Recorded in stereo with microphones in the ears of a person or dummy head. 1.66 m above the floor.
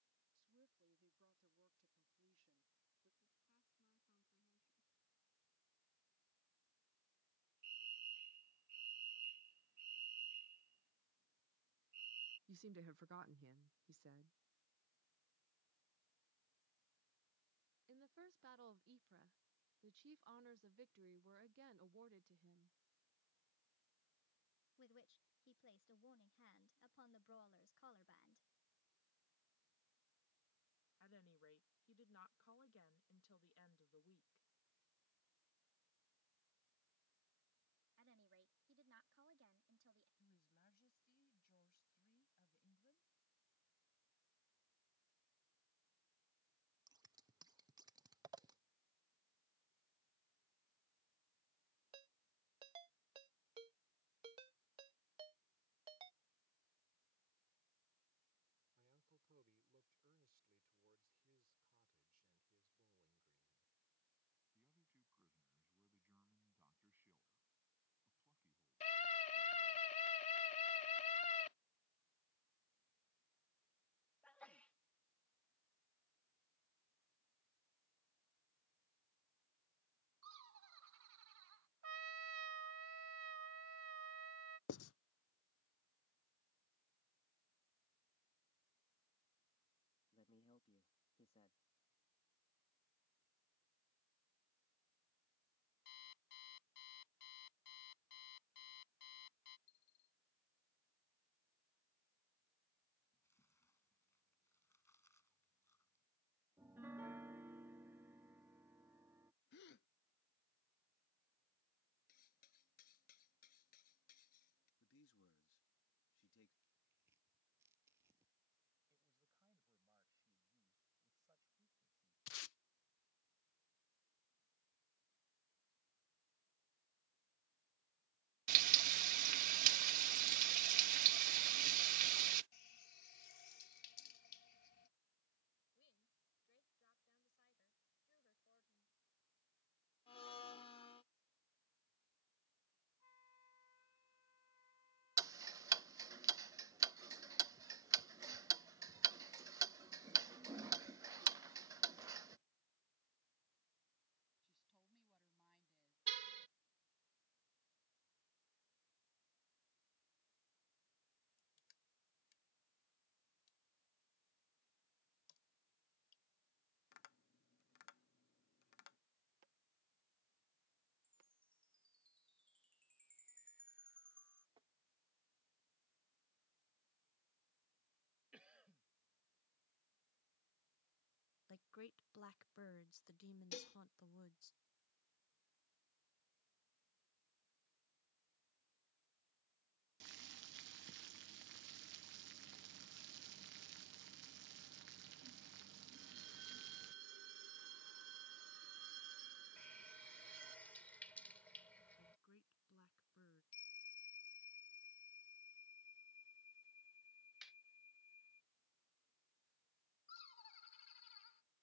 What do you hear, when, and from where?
0.3 s a woman speaking: 85° right
3.2 s a woman speaking: 45° left (ahead or behind)
7.6 s a fire alarm: 55° right (ahead or behind)
12.5 s a woman speaking: 65° right (ahead or behind)
17.9 s a woman speaking: 65° right (ahead or behind)
24.8 s a woman speaking: 65° left (ahead or behind)
31.0 s a woman speaking: 75° left (ahead or behind)
38.0 s a woman speaking: 70° right (ahead or behind)
40.2 s a woman speaking: 50° left (ahead or behind)
46.9 s scissors: 20° right (ahead or behind)
51.9 s a ringtone: 30° right (ahead or behind)
58.8 s a man speaking: 45° right (ahead or behind)
64.5 s a man speaking: 10° right (ahead or behind)
68.8 s a scream: 40° left (ahead or behind)
74.2 s a sneeze: 5° left (ahead or behind)
80.2 s laughter: 80° right
81.8 s a trumpet: 85° right
84.7 s writing: 75° left (ahead or behind)
90.1 s a man speaking: 30° left (ahead or behind)
95.8 s an alarm clock: 70° left (ahead or behind)
99.7 s a dropped coin: 65° left (ahead or behind)
103.1 s chewing: 15° left (ahead or behind)
106.6 s a piano: 15° right (ahead or behind)
109.5 s a gasp: 65° left (ahead or behind)
112.1 s cutlery clinking: 55° left (ahead or behind)
114.8 s a man speaking: 75° left (ahead or behind)
116.6 s tearing paper: 10° right (ahead or behind)
118.9 s a man speaking: 20° right (ahead or behind)
122.3 s tape being pulled: 80° left
128.5 s frying: 45° right (ahead or behind)
132.5 s a running tap: 60° left (ahead or behind)
135.8 s a woman speaking: 80° left
140.1 s a blender: 25° left (ahead or behind)
143.0 s a flute: 80° left
145.2 s ticking: 15° right (ahead or behind)
154.4 s a woman speaking: centre (ahead or behind)
156.1 s a car horn: 40° right (ahead or behind)
161.4 s crushing: 65° left (ahead or behind)
166.9 s tapping: 50° left (ahead or behind)
169.4 s chopping: 55° right (ahead or behind)
171.0 s a chime: 5° left (ahead or behind)
174.6 s tapping: 30° right (ahead or behind)
178.3 s a cough: 5° right (ahead or behind)
181.5 s a woman speaking: 80° left
183.5 s dishes clattering: 45° left (ahead or behind)
190.0 s boiling: 70° right (ahead or behind)
195.9 s a bell: 80° right
199.6 s a running tap: 5° left (ahead or behind)
202.0 s a woman speaking: 85° left
203.5 s a bell: 40° left (ahead or behind)
207.4 s laughter: centre (ahead or behind)
210.1 s laughter: 45° left (ahead or behind)